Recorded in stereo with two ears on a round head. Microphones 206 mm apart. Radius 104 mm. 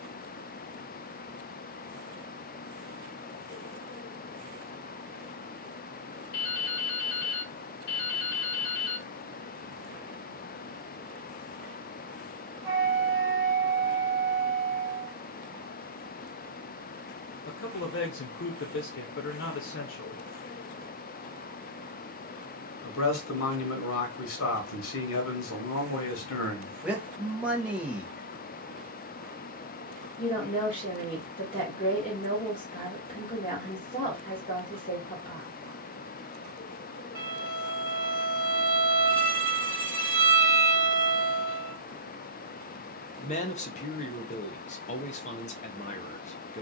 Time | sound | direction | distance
6.3 | dripping | 70° left (ahead or behind) | 0.9 m
12.6 | a flute | 10° right (ahead or behind) | 1.0 m
17.4 | a man speaking | 55° left (ahead or behind) | 0.6 m
22.8 | a man speaking | 65° left (ahead or behind) | 1.1 m
26.8 | a man speaking | 5° right (ahead or behind) | 0.7 m
30.2 | a woman speaking | 20° left (ahead or behind) | 1.5 m
37.1 | a violin | 60° right (ahead or behind) | 1.4 m
43.2 | a man speaking | 30° left (ahead or behind) | 0.6 m